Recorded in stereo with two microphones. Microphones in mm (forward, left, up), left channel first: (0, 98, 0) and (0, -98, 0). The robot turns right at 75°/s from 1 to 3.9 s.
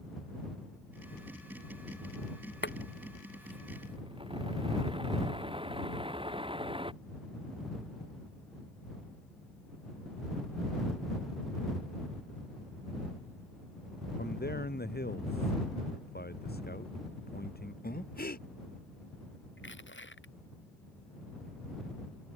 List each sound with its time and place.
2.6 s boiling: 65° left (ahead or behind); by 6.9 s 25° right (ahead or behind)
14.2 s a man speaking: 55° left (ahead or behind)
17.8 s breathing: 55° left (ahead or behind)
19.6 s crushing: 75° left (ahead or behind)